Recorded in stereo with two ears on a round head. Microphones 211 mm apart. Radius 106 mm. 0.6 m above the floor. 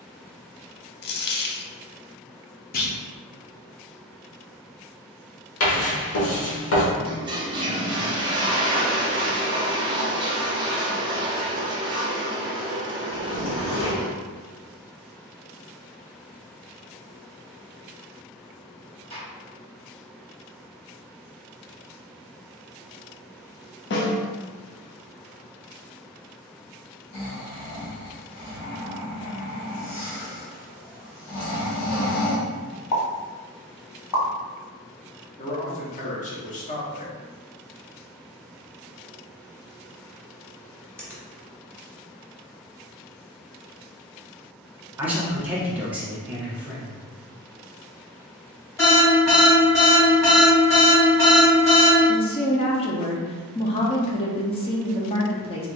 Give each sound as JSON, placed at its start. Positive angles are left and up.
{"t": 1.0, "sound": "a dropped coin", "side_deg": 45, "distance_m": 0.5}
{"t": 2.7, "sound": "a clunk", "side_deg": 35, "distance_m": 0.7}
{"t": 5.6, "sound": "writing", "side_deg": 65, "distance_m": 1.2}
{"t": 7.0, "sound": "a toilet flushing", "side_deg": -20, "distance_m": 0.6}
{"t": 13.1, "sound": "a zipper", "side_deg": 20, "distance_m": 1.6}
{"t": 19.1, "sound": "a gunshot", "side_deg": 25, "distance_m": 0.9}
{"t": 23.9, "sound": "a snare drum", "side_deg": 50, "distance_m": 0.8}
{"t": 27.1, "sound": "snoring", "side_deg": 60, "distance_m": 1.5}
{"t": 32.9, "sound": "a pop", "side_deg": 75, "distance_m": 0.9}
{"t": 35.4, "sound": "a man speaking", "side_deg": 30, "distance_m": 0.9}
{"t": 41.0, "sound": "a finger snap", "side_deg": 5, "distance_m": 1.5}
{"t": 45.0, "sound": "a man speaking", "side_deg": -10, "distance_m": 1.2}
{"t": 48.8, "sound": "an alarm", "side_deg": 15, "distance_m": 1.8}
{"t": 52.1, "sound": "a woman speaking", "side_deg": 25, "distance_m": 0.7}